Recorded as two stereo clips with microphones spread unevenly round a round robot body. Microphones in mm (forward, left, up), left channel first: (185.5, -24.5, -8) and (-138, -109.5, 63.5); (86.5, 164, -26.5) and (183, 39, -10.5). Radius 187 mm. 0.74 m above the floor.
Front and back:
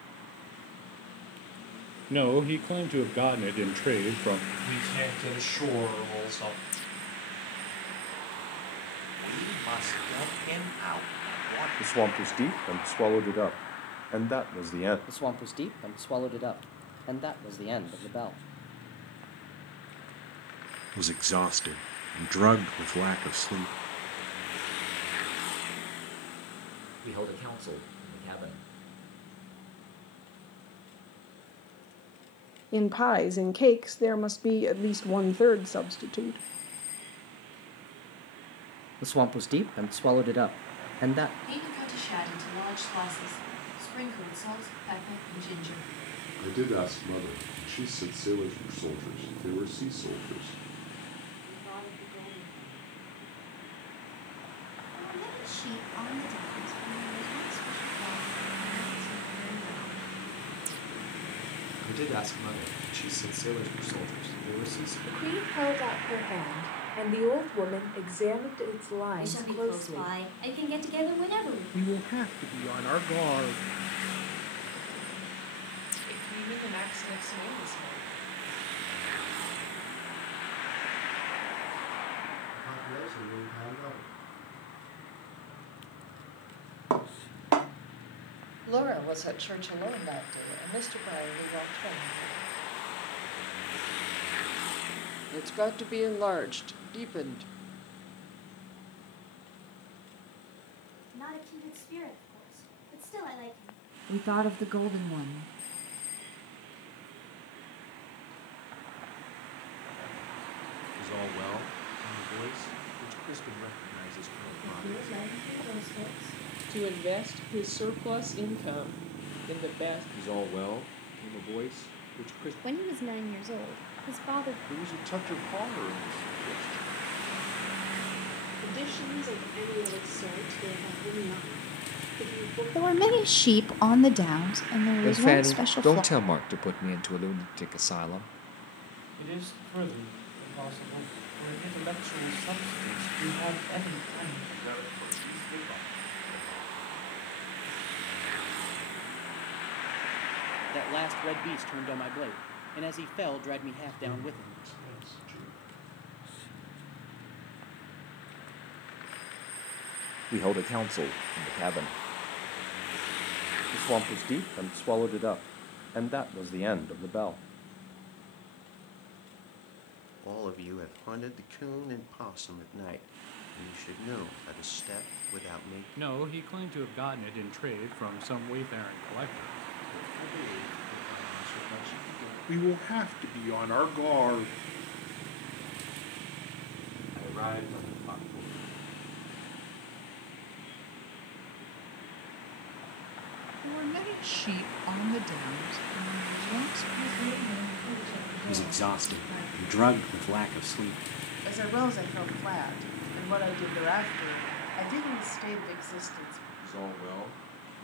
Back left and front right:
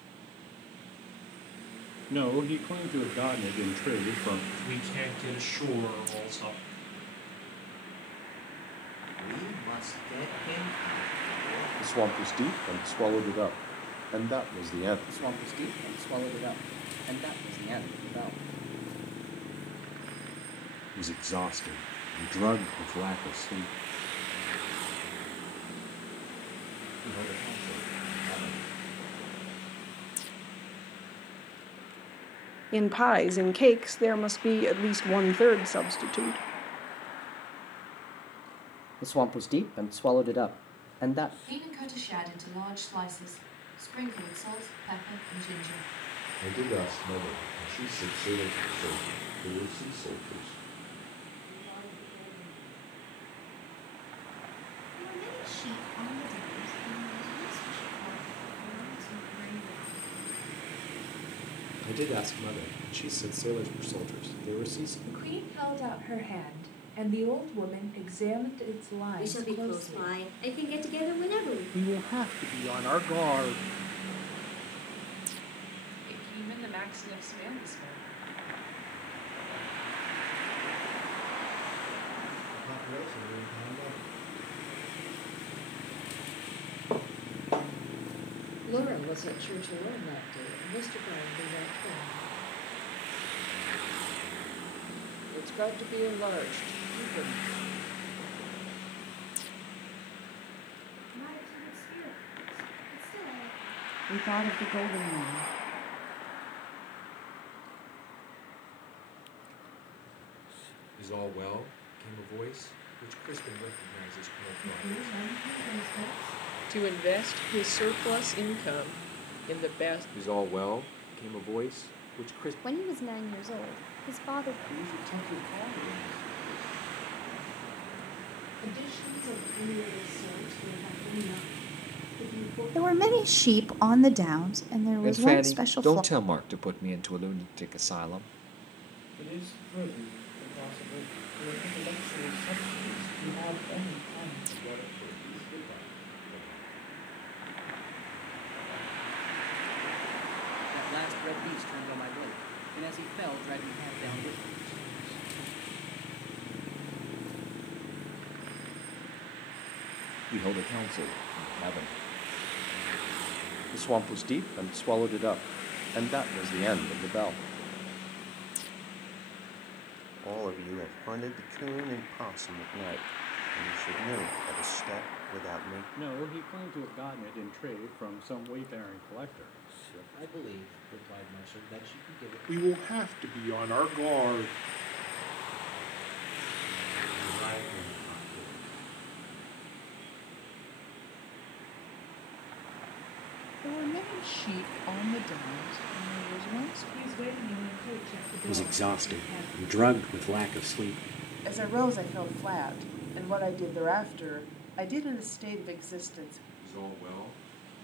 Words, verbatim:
No, he claimed to have gotten it in trade from... We can't get ashore or we'll stop. We must help him out. The swamp was deep and swallowed it up. And that was the end. The swamp was deep and swallowed it up. And that was the end of the bell. He was exhausted and drugged with lack of sleep. He held a council. In pies and cakes, there must be at least one-third substitute. The swamp was deep and swallowed it up. And that... Beat the cut of shad into large slices. Sprinkle with salt, pepper, and ginger. I did ask Mother, and she said sailors were soldiers. They were sea soldiers. There were many sheep on the downs, and there was one special cloth for the I did ask Mother, and she said sailors were soldiers. They were sea soldiers. The Queen held out her hand, and the old woman examined its lines closely. We shall be close by, and can get together whenever. We will have to be on our guard. It came in the next next man this morning. Laura was at church alone that day, and Mister Bradley walked home. It's got to be enlarged, deepened. Not a kindred spirit, but still I like it. We thought of the golden one. Is all well? And the voice, which Crispin recognizes Colonel Price. To invest his surplus income in the best. Is all well? Came a voice, which Crispin. When he was nine years old, his father. There was a touch of hunger in his face. Conditions of any sort they have enough. There were many sheep on the downs, and there was yes, one Fanny, special. Don't tell Mark to put me into a lunatic asylum. It is further impossible for an intellectual substance to have any time together. That last red beast turned on my blade, and as he fell, dragged me half down with him. We held a council in the cabin. The swamp was deep and swallowed it up, and that was the end of the bell. All of you have hunted the coon and possum at night, and you should know how to step without making... No, he claimed to have gotten it in trade from some wayfaring collector. I believe we will have to be on our guard. There were many sheep on the downs, and there was one. He was exhausted and drugged with lack of sleep. As I rose, I felt flat, and what I did thereafter, I did in a state of existence. Is all well?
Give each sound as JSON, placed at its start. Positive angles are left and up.
{"t": 2.1, "sound": "a man speaking", "azimuth_deg": -95, "distance_m": 1.0}
{"t": 4.5, "sound": "a man speaking", "azimuth_deg": -60, "distance_m": 5.0}
{"t": 9.2, "sound": "a man speaking", "azimuth_deg": 180, "distance_m": 2.0}
{"t": 11.8, "sound": "a man speaking", "azimuth_deg": -20, "distance_m": 1.0}
{"t": 15.1, "sound": "a man speaking", "azimuth_deg": -55, "distance_m": 1.1}
{"t": 20.9, "sound": "a man speaking", "azimuth_deg": -125, "distance_m": 0.5}
{"t": 27.0, "sound": "a man speaking", "azimuth_deg": -115, "distance_m": 2.5}
{"t": 32.7, "sound": "a woman speaking", "azimuth_deg": 55, "distance_m": 0.6}
{"t": 39.0, "sound": "a man speaking", "azimuth_deg": 150, "distance_m": 0.6}
{"t": 41.5, "sound": "a woman speaking", "azimuth_deg": -35, "distance_m": 5.0}
{"t": 46.4, "sound": "a man speaking", "azimuth_deg": -115, "distance_m": 1.9}
{"t": 51.5, "sound": "a woman speaking", "azimuth_deg": -120, "distance_m": 3.0}
{"t": 55.0, "sound": "a woman speaking", "azimuth_deg": -65, "distance_m": 7.0}
{"t": 61.8, "sound": "a man speaking", "azimuth_deg": -10, "distance_m": 3.0}
{"t": 65.1, "sound": "a woman speaking", "azimuth_deg": -80, "distance_m": 3.0}
{"t": 69.2, "sound": "a woman speaking", "azimuth_deg": 150, "distance_m": 2.5}
{"t": 71.7, "sound": "a man speaking", "azimuth_deg": 5, "distance_m": 0.7}
{"t": 76.1, "sound": "a woman speaking", "azimuth_deg": -45, "distance_m": 4.0}
{"t": 82.5, "sound": "a man speaking", "azimuth_deg": -10, "distance_m": 3.5}
{"t": 86.9, "sound": "dishes clattering", "azimuth_deg": -125, "distance_m": 1.0}
{"t": 88.7, "sound": "a woman speaking", "azimuth_deg": 180, "distance_m": 1.8}
{"t": 95.3, "sound": "a woman speaking", "azimuth_deg": -70, "distance_m": 1.4}
{"t": 101.1, "sound": "a woman speaking", "azimuth_deg": -70, "distance_m": 6.0}
{"t": 104.1, "sound": "a woman speaking", "azimuth_deg": 160, "distance_m": 0.8}
{"t": 111.0, "sound": "a man speaking", "azimuth_deg": 145, "distance_m": 1.3}
{"t": 114.6, "sound": "a woman speaking", "azimuth_deg": -105, "distance_m": 3.5}
{"t": 116.7, "sound": "a woman speaking", "azimuth_deg": 115, "distance_m": 0.8}
{"t": 120.2, "sound": "a man speaking", "azimuth_deg": 65, "distance_m": 0.7}
{"t": 122.6, "sound": "a woman speaking", "azimuth_deg": 120, "distance_m": 0.6}
{"t": 124.7, "sound": "a man speaking", "azimuth_deg": -70, "distance_m": 1.7}
{"t": 128.6, "sound": "a woman speaking", "azimuth_deg": -90, "distance_m": 2.0}
{"t": 132.8, "sound": "a woman speaking", "azimuth_deg": 5, "distance_m": 0.5}
{"t": 135.0, "sound": "a man speaking", "azimuth_deg": -25, "distance_m": 0.7}
{"t": 139.2, "sound": "a man speaking", "azimuth_deg": -155, "distance_m": 2.5}
{"t": 144.5, "sound": "a man speaking", "azimuth_deg": -175, "distance_m": 2.5}
{"t": 150.7, "sound": "a man speaking", "azimuth_deg": -50, "distance_m": 1.2}
{"t": 153.7, "sound": "a man speaking", "azimuth_deg": -120, "distance_m": 6.5}
{"t": 160.3, "sound": "a man speaking", "azimuth_deg": -75, "distance_m": 0.8}
{"t": 163.7, "sound": "a man speaking", "azimuth_deg": 60, "distance_m": 0.6}
{"t": 170.2, "sound": "a man speaking", "azimuth_deg": 20, "distance_m": 1.1}
{"t": 176.0, "sound": "a man speaking", "azimuth_deg": -140, "distance_m": 0.7}
{"t": 180.1, "sound": "a man speaking", "azimuth_deg": -130, "distance_m": 2.0}
{"t": 182.5, "sound": "a man speaking", "azimuth_deg": -25, "distance_m": 1.6}
{"t": 187.2, "sound": "a man speaking", "azimuth_deg": -85, "distance_m": 7.0}
{"t": 193.6, "sound": "a woman speaking", "azimuth_deg": 150, "distance_m": 0.6}
{"t": 196.9, "sound": "a woman speaking", "azimuth_deg": -130, "distance_m": 7.0}
{"t": 198.5, "sound": "a man speaking", "azimuth_deg": -5, "distance_m": 1.1}
{"t": 201.4, "sound": "a woman speaking", "azimuth_deg": 5, "distance_m": 1.8}
{"t": 206.6, "sound": "a man speaking", "azimuth_deg": -65, "distance_m": 5.0}